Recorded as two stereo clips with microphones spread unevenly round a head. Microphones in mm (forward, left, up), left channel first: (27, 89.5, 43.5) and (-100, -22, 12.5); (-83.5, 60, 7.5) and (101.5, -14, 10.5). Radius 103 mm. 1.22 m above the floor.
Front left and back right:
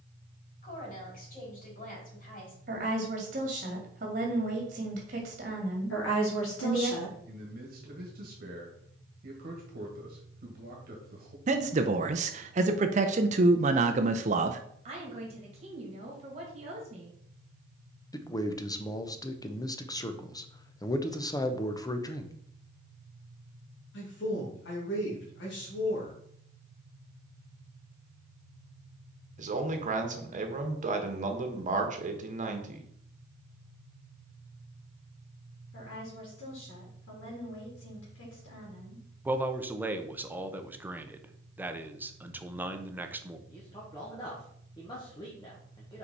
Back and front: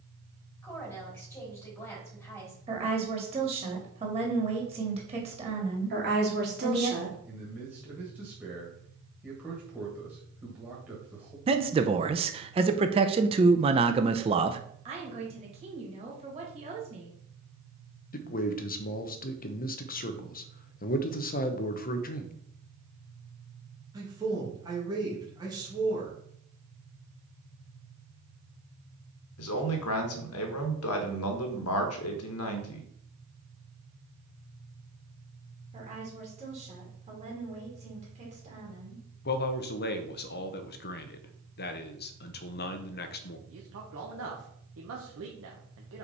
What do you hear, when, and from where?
0.6 s a woman speaking: 80° left, 4 m
2.7 s a woman speaking: 85° right, 2.0 m
5.9 s a woman speaking: 15° left, 3 m
7.3 s a man speaking: 105° right, 1.5 m
11.5 s a man speaking: 85° right, 0.6 m
14.8 s a woman speaking: 85° right, 2 m
18.1 s a man speaking: 115° left, 0.9 m
23.9 s a man speaking: 50° left, 2 m
29.4 s a man speaking: straight behind, 1.3 m
35.7 s a woman speaking: 35° left, 3 m
39.2 s a man speaking: 155° left, 0.8 m
43.5 s a man speaking: 30° right, 1.1 m